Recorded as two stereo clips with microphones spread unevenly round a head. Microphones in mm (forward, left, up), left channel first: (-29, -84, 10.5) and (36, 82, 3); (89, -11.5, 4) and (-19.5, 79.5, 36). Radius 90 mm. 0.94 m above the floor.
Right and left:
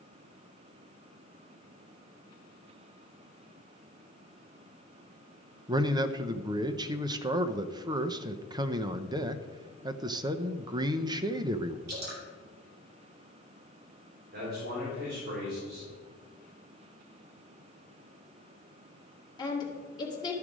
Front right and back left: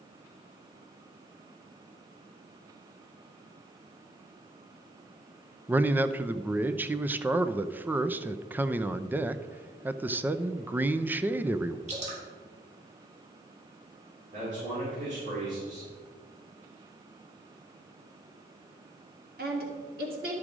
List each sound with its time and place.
5.7 s a man speaking: 50° left, 0.5 m
11.9 s dripping: 100° left, 3.5 m
14.3 s a man speaking: 105° left, 3.5 m
19.4 s a woman speaking: straight behind, 2 m